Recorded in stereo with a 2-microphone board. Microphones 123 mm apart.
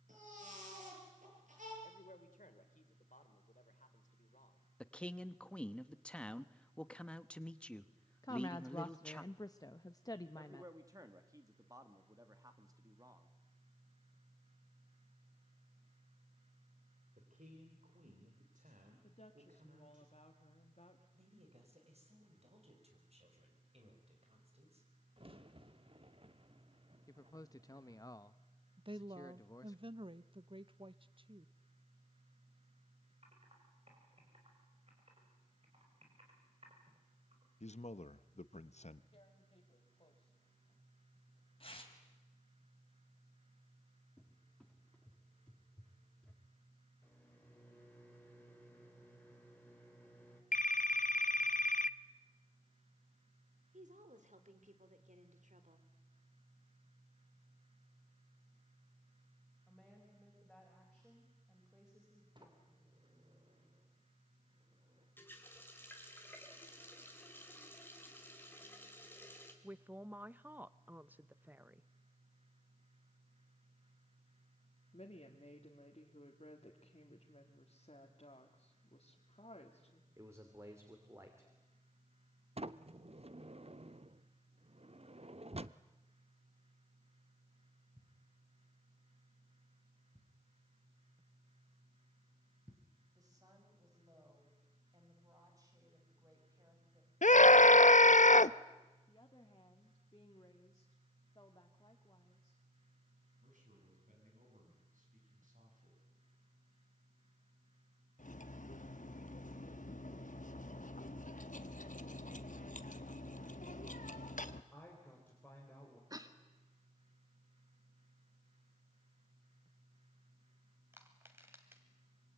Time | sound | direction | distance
0.1 | a baby crying | 70° right (ahead or behind) | 7.5 m
1.8 | a man speaking | 80° left | 2.5 m
4.8 | a man speaking | 5° left (ahead or behind) | 1.0 m
8.2 | a woman speaking | 30° left (ahead or behind) | 0.7 m
10.4 | a man speaking | 30° right (ahead or behind) | 1.6 m
17.2 | a man speaking | 80° right | 3.5 m
19.0 | a woman speaking | 55° left (ahead or behind) | 1.9 m
21.1 | a woman speaking | 55° right (ahead or behind) | 5.5 m
25.2 | a crack | 45° right (ahead or behind) | 1.3 m
27.1 | a man speaking | 25° left (ahead or behind) | 0.6 m
28.8 | a woman speaking | 45° right (ahead or behind) | 0.7 m
33.2 | typing on a keyboard | 50° right (ahead or behind) | 5.5 m
37.6 | a man speaking | 60° left (ahead or behind) | 0.8 m
39.1 | tearing paper | 45° left (ahead or behind) | 3 m
44.2 | a cupboard door | 10° left (ahead or behind) | 2.5 m
47.0 | a microwave | 10° left (ahead or behind) | 4 m
50.5 | a phone ringing | 90° left | 0.5 m
53.7 | a woman speaking | 75° right (ahead or behind) | 2.5 m
59.7 | a woman speaking | 5° right (ahead or behind) | 5 m
62.4 | a sliding door | 40° right (ahead or behind) | 3.5 m
65.2 | a running tap | 15° left (ahead or behind) | 3 m
69.6 | a man speaking | 15° right (ahead or behind) | 0.5 m
74.9 | a woman speaking | 50° left (ahead or behind) | 2.0 m
80.2 | a man speaking | 20° right (ahead or behind) | 2.5 m
82.6 | a sliding door | 50° right (ahead or behind) | 0.6 m
88.0 | a thud | 20° right (ahead or behind) | 4 m
93.2 | a woman speaking | 25° right (ahead or behind) | 6.5 m
97.2 | a scream | 70° left (ahead or behind) | 0.7 m
99.1 | a woman speaking | 30° left (ahead or behind) | 1.7 m
103.4 | a man speaking | 85° right | 7 m
108.2 | cutlery clinking | 80° left | 1.0 m
114.7 | a man speaking | 15° left (ahead or behind) | 4.5 m
116.1 | a cough | 30° right (ahead or behind) | 2 m
120.9 | crushing | 15° right (ahead or behind) | 2.5 m